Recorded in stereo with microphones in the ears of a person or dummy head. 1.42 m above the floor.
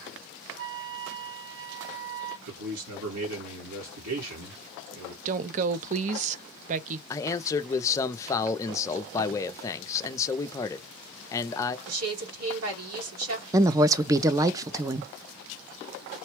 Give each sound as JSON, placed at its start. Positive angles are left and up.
{"t": 0.6, "sound": "a flute", "side_deg": -80, "distance_m": 2.5}
{"t": 2.5, "sound": "a man speaking", "side_deg": -80, "distance_m": 1.8}
{"t": 5.2, "sound": "a woman speaking", "side_deg": -40, "distance_m": 0.5}
{"t": 7.1, "sound": "a man speaking", "side_deg": 20, "distance_m": 0.5}
{"t": 11.9, "sound": "a woman speaking", "side_deg": -80, "distance_m": 2.5}
{"t": 13.5, "sound": "a woman speaking", "side_deg": -20, "distance_m": 0.5}